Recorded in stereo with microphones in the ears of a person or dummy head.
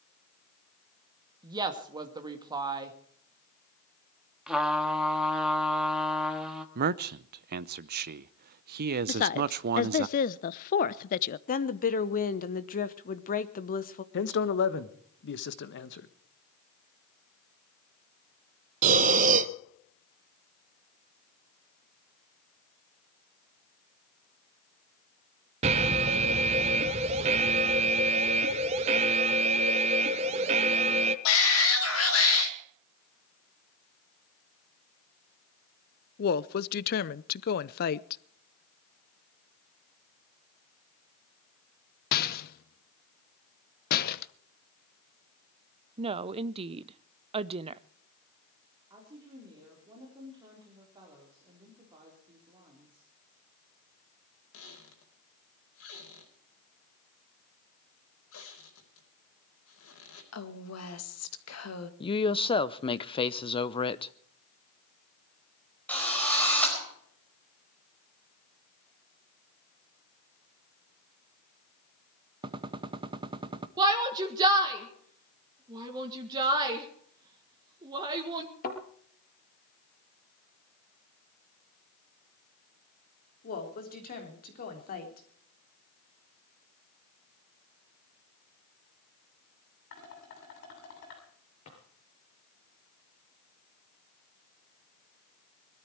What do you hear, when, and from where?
1.4 s a woman speaking: 20° right (ahead or behind), 1.6 m
4.5 s a trumpet: 5° right (ahead or behind), 1.0 m
6.8 s a man speaking: 45° right (ahead or behind), 0.6 m
9.1 s a woman speaking: 40° left (ahead or behind), 0.6 m
11.5 s a woman speaking: 50° left (ahead or behind), 1.1 m
14.1 s a man speaking: 70° left (ahead or behind), 1.1 m
18.8 s breathing: 45° right (ahead or behind), 0.7 m
25.6 s an alarm: 40° right (ahead or behind), 0.9 m
31.2 s a shout: 70° left (ahead or behind), 2.5 m
36.2 s a woman speaking: 45° left (ahead or behind), 0.7 m
42.1 s a rattle: 45° left (ahead or behind), 0.7 m
46.0 s a woman speaking: 25° right (ahead or behind), 0.6 m
48.9 s a woman speaking: 15° right (ahead or behind), 4 m
54.5 s a squeak: 85° left, 4 m
60.3 s a woman speaking: 80° left, 2 m
62.0 s a woman speaking: 30° left (ahead or behind), 0.7 m
65.9 s a drill: 15° left (ahead or behind), 5 m
72.4 s a gunshot: 20° right (ahead or behind), 0.6 m
73.8 s a shout: 30° right (ahead or behind), 1.8 m
78.6 s a thud: 45° left (ahead or behind), 3.5 m
83.4 s a woman speaking: 55° left (ahead or behind), 3.5 m
89.9 s dishes clattering: 65° left (ahead or behind), 7.5 m
91.7 s a drawer: 45° left (ahead or behind), 5.5 m